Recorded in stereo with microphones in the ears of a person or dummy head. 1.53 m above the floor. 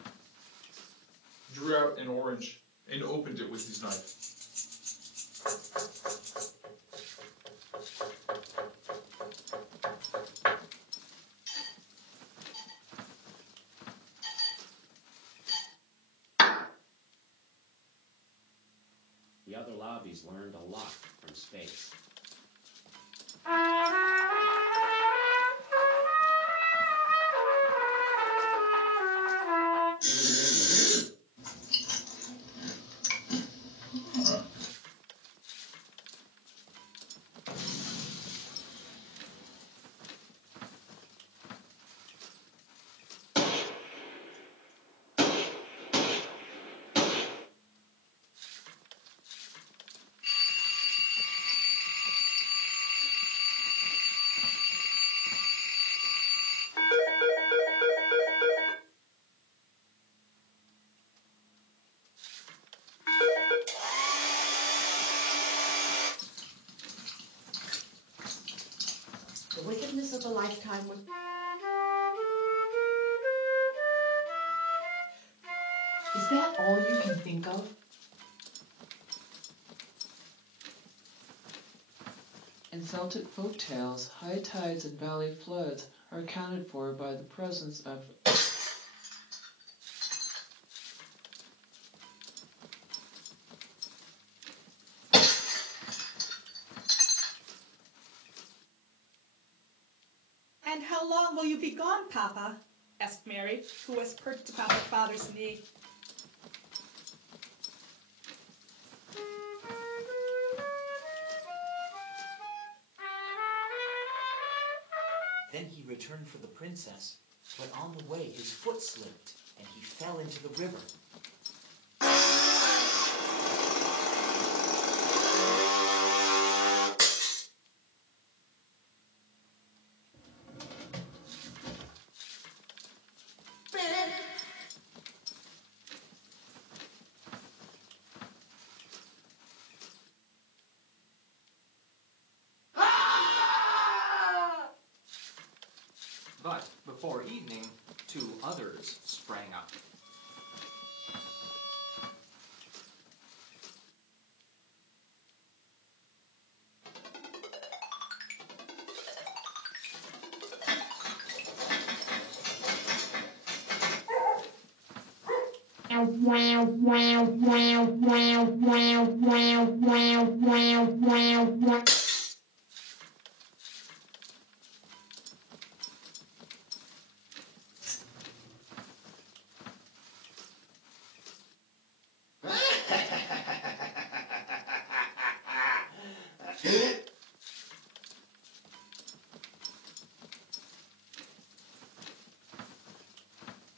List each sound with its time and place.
1.5 s a man speaking: 15° left (ahead or behind), 1.4 m; by 4.1 s 70° left (ahead or behind), 1.5 m
3.6 s keys jangling: 10° left (ahead or behind), 1.2 m
5.5 s knocking: 15° left (ahead or behind), 1.5 m
11.5 s cutlery clinking: 55° left (ahead or behind), 1.5 m
16.4 s a clap: 55° left (ahead or behind), 1.6 m
19.5 s a man speaking: centre (ahead or behind), 0.6 m
23.4 s a trumpet: 5° right (ahead or behind), 1.6 m
30.0 s a zipper: 60° left (ahead or behind), 1.4 m
31.4 s chewing: 60° left (ahead or behind), 1.0 m
37.5 s an explosion: 70° left (ahead or behind), 0.6 m
43.4 s a gunshot: 5° right (ahead or behind), 1.4 m
50.2 s a phone ringing: 50° left (ahead or behind), 1.5 m
56.8 s a phone ringing: 20° left (ahead or behind), 0.9 m
63.7 s a hair dryer: 50° right (ahead or behind), 1.1 m
66.2 s dripping: 5° right (ahead or behind), 1.3 m
69.5 s a woman speaking: 40° right (ahead or behind), 1.3 m
71.1 s a flute: 5° left (ahead or behind), 0.8 m
76.1 s a woman speaking: 40° left (ahead or behind), 0.9 m
82.7 s a woman speaking: 5° left (ahead or behind), 0.8 m
88.2 s breaking glass: 30° right (ahead or behind), 1.4 m
95.1 s breaking glass: 35° left (ahead or behind), 1.3 m
100.7 s a woman speaking: 40° right (ahead or behind), 0.6 m
104.7 s a door slam: 60° left (ahead or behind), 1.5 m
109.1 s a flute: centre (ahead or behind), 0.7 m
113.0 s a trumpet: 65° left (ahead or behind), 0.7 m
115.5 s a man speaking: 40° right (ahead or behind), 0.8 m
122.0 s a drill: 70° left (ahead or behind), 0.9 m
127.0 s breaking glass: 20° right (ahead or behind), 1.5 m
130.1 s a cupboard door: 15° left (ahead or behind), 1.1 m
133.7 s singing: 60° left (ahead or behind), 0.5 m
142.8 s a scream: 55° left (ahead or behind), 1.1 m
146.4 s a man speaking: 25° right (ahead or behind), 0.8 m
150.0 s a violin: 30° left (ahead or behind), 0.7 m
156.8 s a ringtone: 45° left (ahead or behind), 1.0 m
160.6 s dishes clattering: 55° left (ahead or behind), 1.0 m
164.1 s a dog barking: 15° left (ahead or behind), 1.8 m
165.9 s an alarm: 40° right (ahead or behind), 1.4 m
171.9 s breaking glass: 55° left (ahead or behind), 1.2 m
177.8 s keys jangling: 5° left (ahead or behind), 1.5 m
182.4 s laughter: 25° left (ahead or behind), 1.0 m
186.6 s a gasp: 35° right (ahead or behind), 1.5 m